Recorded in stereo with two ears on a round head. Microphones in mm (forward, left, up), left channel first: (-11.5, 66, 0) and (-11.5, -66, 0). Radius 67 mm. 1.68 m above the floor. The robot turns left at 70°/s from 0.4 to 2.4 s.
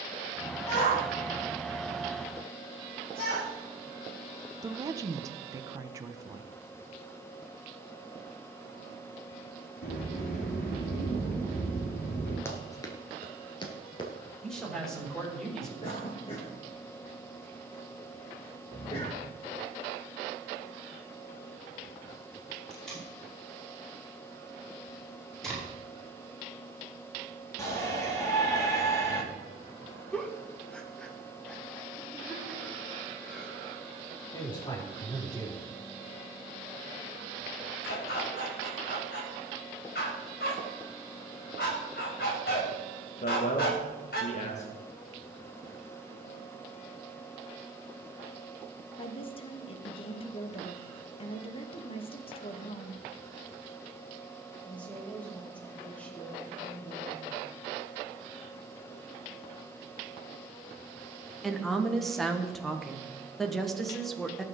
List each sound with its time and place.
0.7 s a shout: 20° left (ahead or behind), 4.5 m; by 3.5 s 35° left (ahead or behind), 4.5 m
4.6 s a woman speaking: 20° right (ahead or behind), 0.9 m
9.8 s a sliding door: 65° left (ahead or behind), 5.5 m
12.4 s running footsteps: 20° left (ahead or behind), 1.8 m; by 14.1 s 35° left (ahead or behind), 2.5 m
14.4 s a man speaking: 5° left (ahead or behind), 5.5 m
15.8 s a cough: 40° left (ahead or behind), 2.5 m
22.7 s tape being pulled: 5° left (ahead or behind), 5 m
27.6 s a shout: 25° left (ahead or behind), 3 m
30.1 s a giggle: 5° left (ahead or behind), 1.5 m
34.3 s a man speaking: 30° left (ahead or behind), 4.5 m
37.8 s a dog barking: 75° left (ahead or behind), 3.5 m
43.2 s a man speaking: 55° left (ahead or behind), 1.6 m
49.0 s a woman speaking: 40° left (ahead or behind), 1.3 m
54.6 s a woman speaking: 10° left (ahead or behind), 3 m
61.4 s a woman speaking: centre (ahead or behind), 1.5 m